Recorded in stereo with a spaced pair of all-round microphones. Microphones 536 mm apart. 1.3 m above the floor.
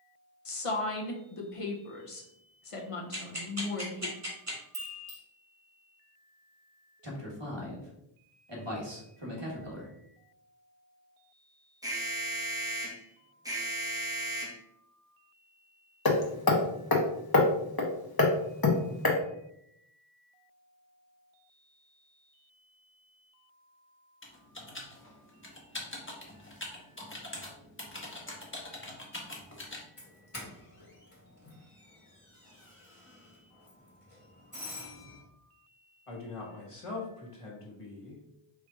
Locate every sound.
0.5 s a woman speaking: 75° left (ahead or behind), 0.8 m
3.1 s ticking: 75° right (ahead or behind), 1.8 m
4.7 s a chime: 20° right (ahead or behind), 1.9 m
7.0 s a man speaking: 50° right (ahead or behind), 1.6 m
11.8 s an alarm: 5° right (ahead or behind), 1.0 m
16.1 s hammering: 40° left (ahead or behind), 0.8 m
24.2 s typing on a keyboard: 20° left (ahead or behind), 1.0 m
30.0 s a doorbell: 75° left (ahead or behind), 1.4 m
36.1 s a man speaking: 75° left (ahead or behind), 1.5 m